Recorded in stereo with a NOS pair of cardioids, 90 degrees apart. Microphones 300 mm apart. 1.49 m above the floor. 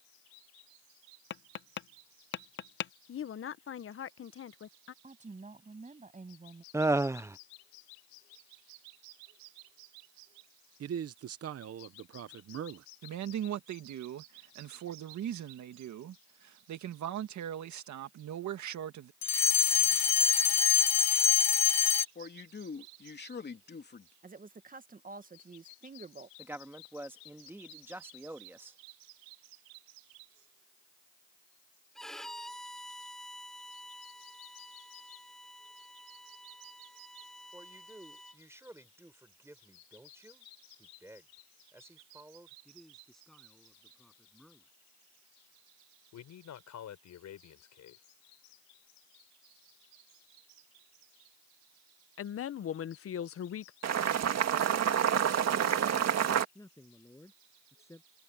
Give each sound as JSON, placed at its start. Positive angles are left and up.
{"t": 1.3, "sound": "tapping", "azimuth_deg": 40}
{"t": 3.1, "sound": "a woman speaking", "azimuth_deg": 45}
{"t": 5.0, "sound": "a woman speaking", "azimuth_deg": -25}
{"t": 6.7, "sound": "laughter", "azimuth_deg": -10}
{"t": 10.8, "sound": "a man speaking", "azimuth_deg": -50}
{"t": 13.0, "sound": "a man speaking", "azimuth_deg": -70}
{"t": 19.2, "sound": "a fire alarm", "azimuth_deg": 60}
{"t": 22.1, "sound": "a man speaking", "azimuth_deg": 35}
{"t": 24.2, "sound": "a woman speaking", "azimuth_deg": -30}
{"t": 26.4, "sound": "a man speaking", "azimuth_deg": -5}
{"t": 31.9, "sound": "a violin", "azimuth_deg": 0}
{"t": 37.5, "sound": "a man speaking", "azimuth_deg": -10}
{"t": 42.6, "sound": "a man speaking", "azimuth_deg": 0}
{"t": 46.1, "sound": "a man speaking", "azimuth_deg": 65}
{"t": 52.2, "sound": "a woman speaking", "azimuth_deg": 50}
{"t": 53.8, "sound": "boiling", "azimuth_deg": -55}
{"t": 56.5, "sound": "a man speaking", "azimuth_deg": 10}